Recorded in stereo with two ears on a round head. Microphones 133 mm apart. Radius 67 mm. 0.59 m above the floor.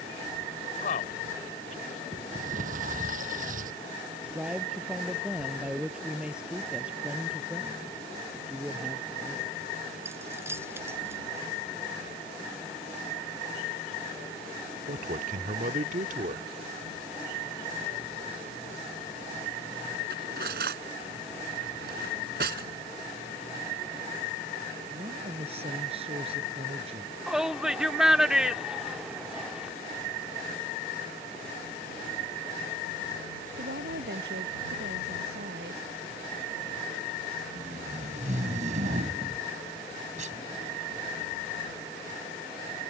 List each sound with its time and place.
0.8 s a man speaking: 60° left (ahead or behind)
2.1 s a sliding door: 60° right (ahead or behind)
4.2 s a man speaking: 10° right (ahead or behind)
10.1 s keys jangling: 15° right (ahead or behind)
14.9 s a man speaking: 55° right (ahead or behind)
20.1 s cutlery clinking: 70° right (ahead or behind)
24.9 s a woman speaking: 40° right (ahead or behind)
27.3 s a shout: 5° right (ahead or behind)
33.6 s a woman speaking: 80° right
37.5 s tape being pulled: 50° right (ahead or behind)